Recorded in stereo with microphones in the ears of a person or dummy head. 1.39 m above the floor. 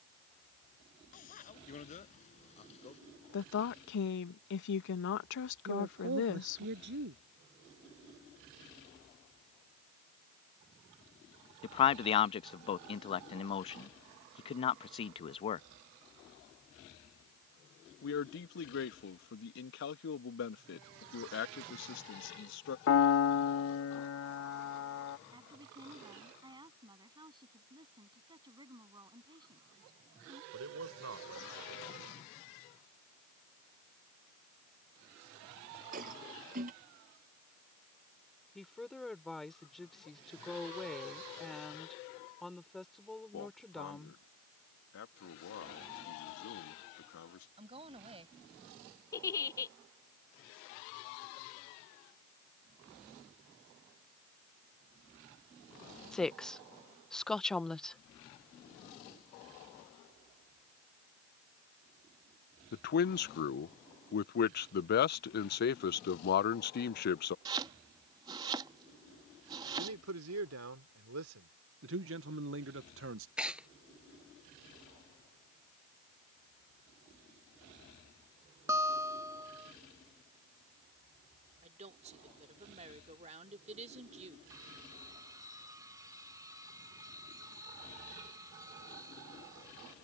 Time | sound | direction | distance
1.1 | a bicycle bell | 45° left (ahead or behind) | ?
3.3 | a woman speaking | 65° left (ahead or behind) | ?
5.7 | a woman speaking | 55° right (ahead or behind) | ?
11.6 | a man speaking | 35° left (ahead or behind) | ?
18.0 | a man speaking | 65° left (ahead or behind) | ?
22.9 | a piano | 80° left | ?
25.3 | a woman speaking | 20° right (ahead or behind) | ?
30.5 | a man speaking | 70° right (ahead or behind) | ?
35.9 | a toilet flushing | 45° right (ahead or behind) | ?
38.5 | a woman speaking | 5° left (ahead or behind) | ?
43.3 | a man speaking | 70° left (ahead or behind) | ?
47.6 | a woman speaking | 30° right (ahead or behind) | ?
49.1 | a giggle | 20° left (ahead or behind) | ?
56.1 | a woman speaking | 5° left (ahead or behind) | ?
62.7 | a man speaking | 50° left (ahead or behind) | ?
67.5 | chopping | 20° right (ahead or behind) | ?
69.8 | a man speaking | 85° right | ?
71.8 | a man speaking | 60° right (ahead or behind) | ?
73.4 | tearing paper | 5° right (ahead or behind) | ?
78.7 | a guitar | 15° right (ahead or behind) | ?
81.6 | a woman speaking | 35° right (ahead or behind) | ?
84.5 | a bell | 15° right (ahead or behind) | ?